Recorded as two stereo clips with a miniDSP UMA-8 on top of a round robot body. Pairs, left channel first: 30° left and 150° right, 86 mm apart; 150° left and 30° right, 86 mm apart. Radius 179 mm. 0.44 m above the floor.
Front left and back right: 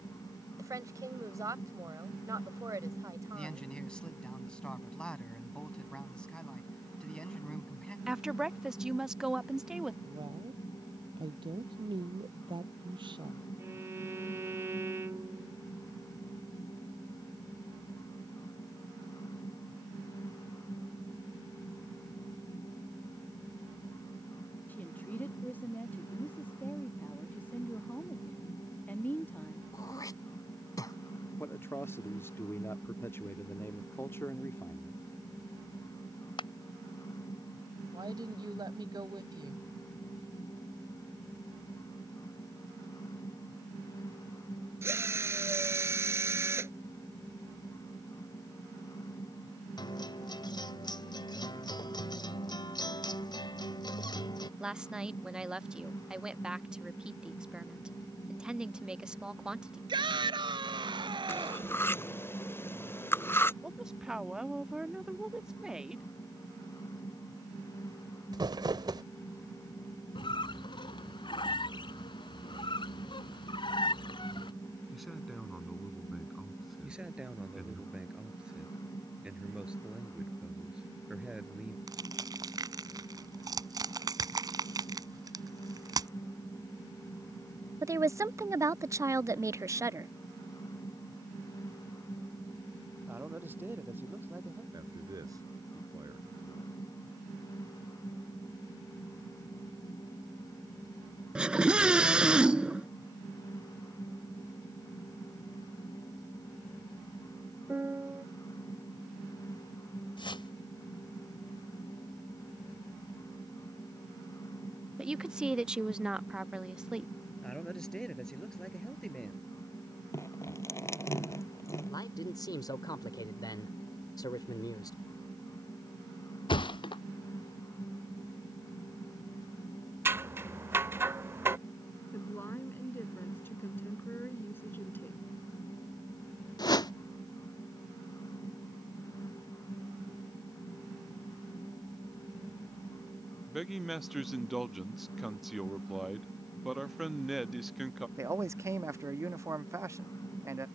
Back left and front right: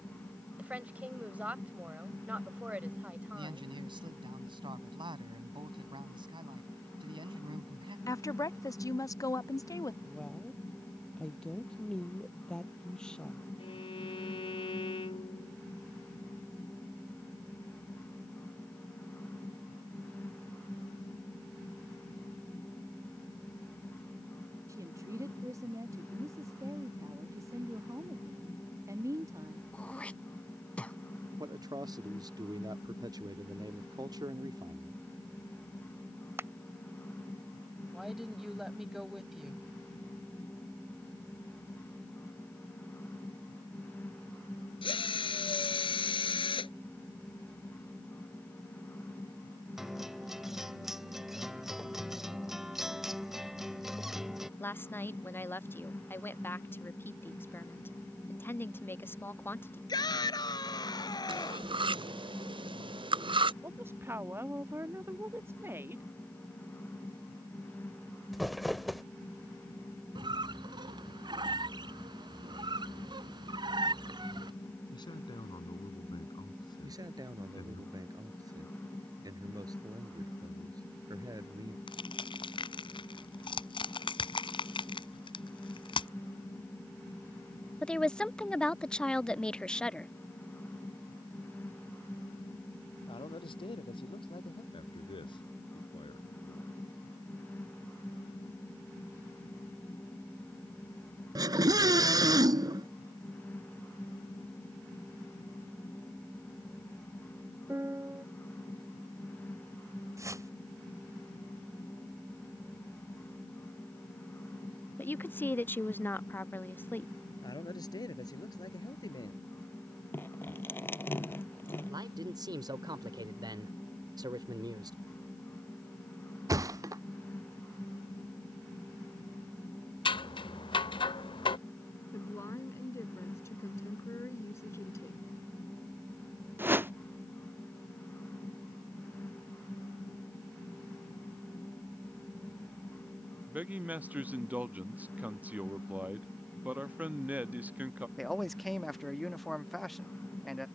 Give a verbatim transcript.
The French king moves off tomorrow, not before it is high time. The engineers slip down the starboard ladder and bolted round the skylight to the engine room companion. After breakfast, you must go up and stay with me. Well, I don't mean that you shall. She entreated Priscilla to use his fairy power to send you home again. And meantime... What atrocities do we not perpetuate in the name of culture and refinement? Why didn't you let me go with you? Last night, when I left you, I went back to repeat the experiment, intending to make a small quantity. Get off! What was power over another woman's maid? He sat down on the little bank opposite. He sat down on the little bank opposite, in her most languid pose, her head leaned. But there was something about the child that made her shudder. I don't understand it, as he looks like a husband. After this, he fired no more. But you could see that she was not properly asleep. I don't understand it, as he looks like a healthy man. Life didn't seem so complicated then, Sir Richmond mused. Sublime indifference to contemporary usage and taste. Begging Master's indulgence, Conceal replied, but our friend Ned is concussed. They always came after a uniform fashion, and at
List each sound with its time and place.
0.6 s a woman speaking: 100° right
3.3 s a man speaking: 50° right
8.1 s a woman speaking: 130° left
10.0 s a woman speaking: 130° right
13.6 s a violin: 150° left
24.7 s a woman speaking: 25° right
29.7 s throat clearing: 75° left
31.4 s a man speaking: 25° right
36.4 s crushing: 30° left
37.9 s a woman speaking: 115° right
44.8 s a drill: 150° left
49.8 s a guitar: 55° left
54.6 s a woman speaking: 140° left
59.9 s a shout: 175° right
61.3 s cutlery clinking: 30° right
63.6 s a woman speaking: 70° right
68.3 s crumpling: 120° right
70.2 s a squeak: 5° left
74.9 s a man speaking: 120° left
76.8 s a man speaking: 70° right
81.9 s crushing: 170° left
87.8 s a woman speaking: 135° right
93.1 s a man speaking: 145° left
94.7 s a man speaking: 165° left
101.3 s a scream: 70° right
107.7 s a piano: 85° right
110.2 s a whoosh: 20° left
115.0 s a woman speaking: 145° left
117.4 s a man speaking: 110° left
120.1 s dripping: 85° left
121.9 s a man speaking: straight ahead
126.5 s a thud: 15° left
130.1 s scissors: 150° left
132.1 s a woman speaking: 95° left
136.6 s a whoosh: 30° left
143.5 s a man speaking: 65° right
148.2 s a man speaking: 120° right